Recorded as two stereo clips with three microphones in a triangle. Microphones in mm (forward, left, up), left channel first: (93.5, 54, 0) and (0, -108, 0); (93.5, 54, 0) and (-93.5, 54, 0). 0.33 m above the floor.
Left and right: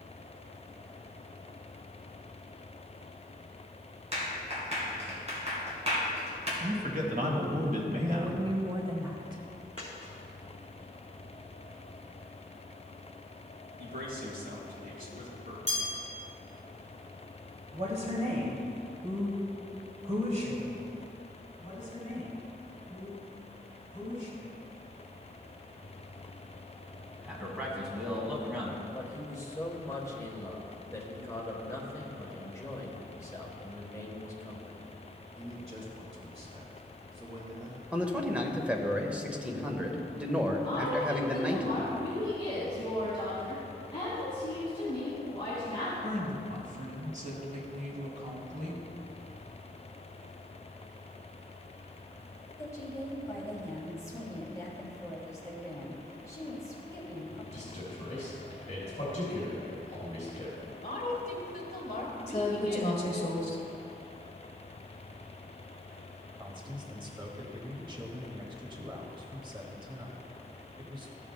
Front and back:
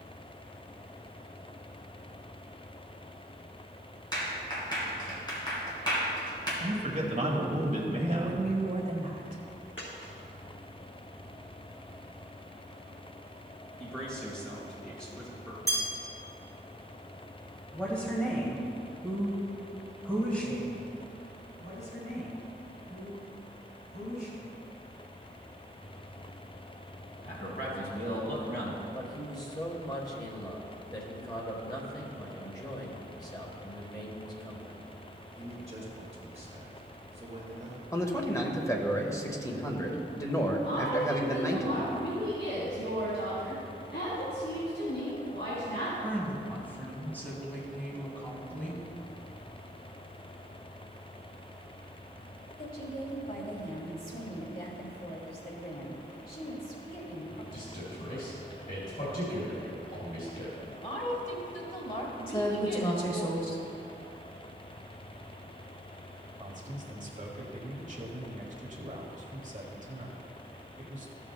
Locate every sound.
4.1 s a clap: 65° right, 2.5 m
6.6 s a man speaking: 145° right, 1.4 m
8.0 s a woman speaking: 170° right, 1.4 m
9.8 s a dropped coin: straight ahead, 3 m
13.8 s a man speaking: 85° right, 3.5 m
15.7 s a bell: 70° right, 2.5 m
17.7 s a woman speaking: 80° right, 1.4 m
21.6 s a woman speaking: 15° left, 3.5 m
27.2 s a man speaking: 35° right, 2.5 m
28.9 s a man speaking: 20° left, 1.2 m
35.4 s a man speaking: 150° right, 1.8 m
37.9 s a man speaking: 45° right, 0.9 m
40.6 s a woman speaking: straight ahead, 2.5 m
46.0 s a woman speaking: 80° right, 2 m
52.6 s a woman speaking: 10° right, 2.5 m
57.5 s a man speaking: 20° left, 2.5 m
60.8 s a woman speaking: 35° left, 1.8 m
62.3 s a woman speaking: 40° left, 1.7 m
66.4 s a man speaking: 170° right, 1.2 m